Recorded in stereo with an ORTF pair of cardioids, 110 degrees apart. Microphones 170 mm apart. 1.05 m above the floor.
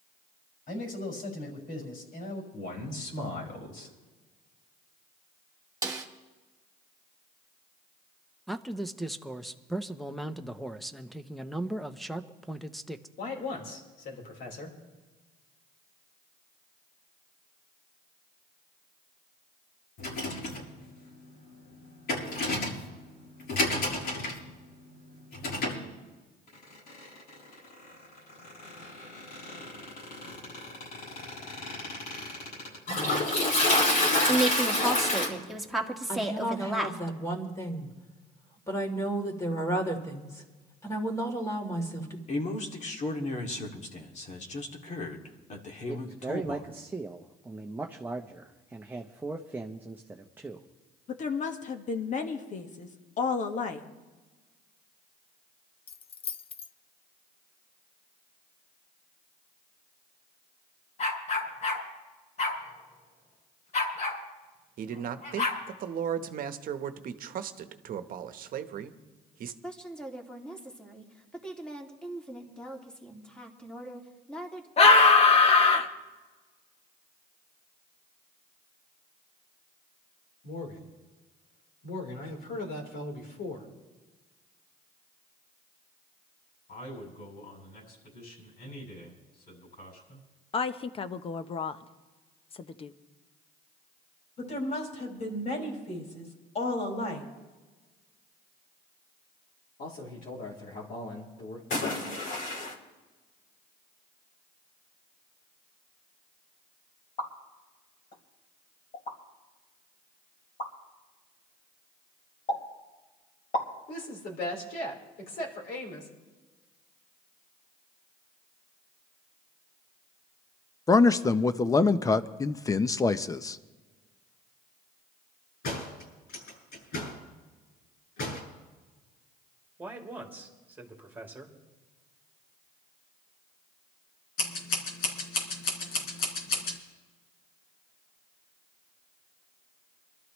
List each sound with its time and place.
0.7 s a man speaking: 60° left, 6 m
2.5 s a man speaking: 60° left, 5.5 m
5.8 s a snare drum: 20° right, 2 m
8.5 s a man speaking: straight ahead, 0.9 m
13.2 s a man speaking: 60° left, 4 m
20.0 s a rattle: 70° left, 6.5 m
26.5 s a squeak: 70° left, 8 m
32.9 s a toilet flushing: 60° left, 5.5 m
34.3 s a woman speaking: straight ahead, 1.9 m
36.1 s a woman speaking: 20° left, 3 m
42.3 s a man speaking: 45° left, 2.5 m
45.9 s a man speaking: 10° right, 0.8 m
51.1 s a woman speaking: 50° left, 1.6 m
55.9 s keys jangling: 35° left, 0.7 m
61.0 s a dog barking: 45° left, 4.5 m
64.8 s a man speaking: 60° right, 1.1 m
69.6 s a woman speaking: 5° left, 2.5 m
74.8 s a scream: 40° left, 1.7 m
80.4 s a man speaking: 70° left, 4 m
86.7 s a man speaking: 70° left, 8.5 m
90.5 s a woman speaking: 35° left, 0.8 m
94.4 s a woman speaking: 45° left, 4.5 m
99.8 s a man speaking: 60° left, 3 m
101.7 s a splash: 50° left, 3 m
107.2 s a pop: 45° left, 4 m
113.9 s a woman speaking: 65° left, 4 m
120.9 s a man speaking: 20° left, 0.7 m
125.6 s a door slam: 70° left, 8.5 m
129.8 s a man speaking: 10° right, 2.5 m
134.4 s scissors: 65° left, 4 m